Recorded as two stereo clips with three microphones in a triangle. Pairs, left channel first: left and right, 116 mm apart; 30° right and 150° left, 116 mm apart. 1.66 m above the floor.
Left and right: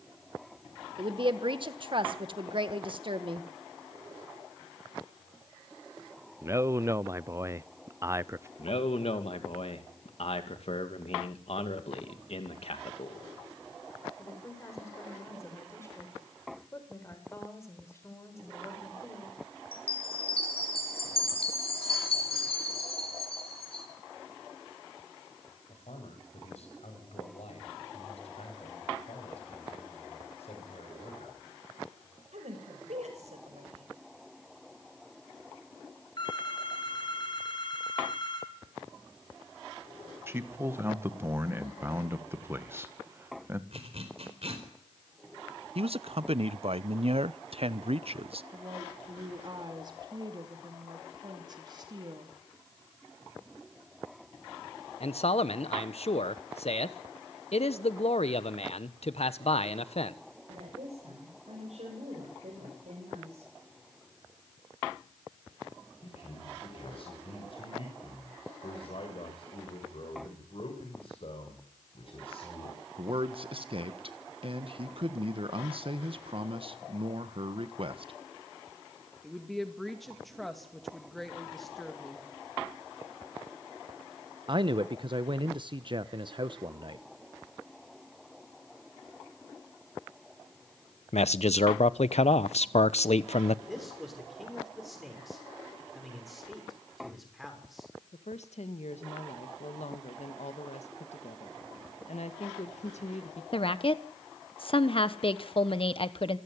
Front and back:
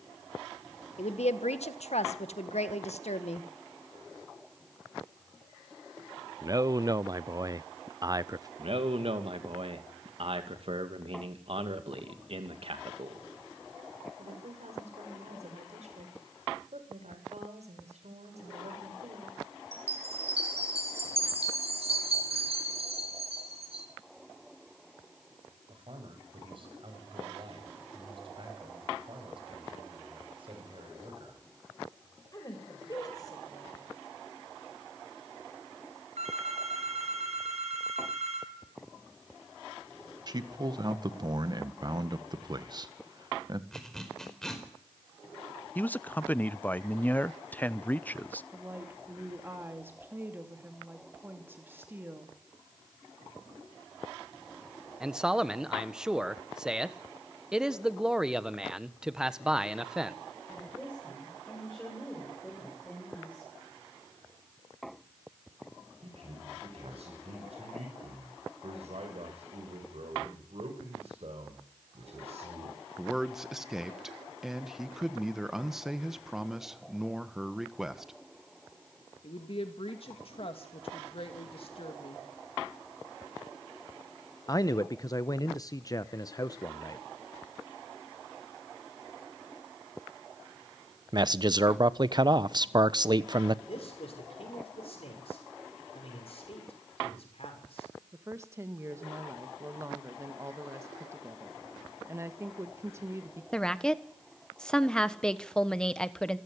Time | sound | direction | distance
1.0 | a woman speaking | 45° right | 1.8 m
6.4 | a man speaking | 155° right | 0.6 m
8.6 | a man speaking | 115° left | 2.5 m
14.2 | a woman speaking | 155° left | 6 m
19.7 | a chime | 120° left | 4 m
25.7 | a man speaking | 110° left | 9 m
32.3 | a woman speaking | 90° right | 7.5 m
36.2 | a phone ringing | 135° left | 8.5 m
40.3 | a man speaking | 160° right | 1.9 m
43.7 | a zipper | 115° right | 4.5 m
45.8 | a man speaking | 105° right | 0.7 m
48.5 | a woman speaking | 140° right | 2.5 m
55.0 | a man speaking | 65° left | 1.3 m
60.5 | a woman speaking | 110° right | 9 m
66.0 | a man speaking | 120° left | 6.5 m
73.0 | a man speaking | 125° right | 1.3 m
79.2 | a woman speaking | straight ahead | 2 m
84.5 | a man speaking | 75° right | 0.8 m
91.1 | a man speaking | 100° left | 1.0 m
93.7 | a man speaking | straight ahead | 6.5 m
98.1 | a woman speaking | 85° left | 1.9 m
103.5 | a woman speaking | 50° left | 1.3 m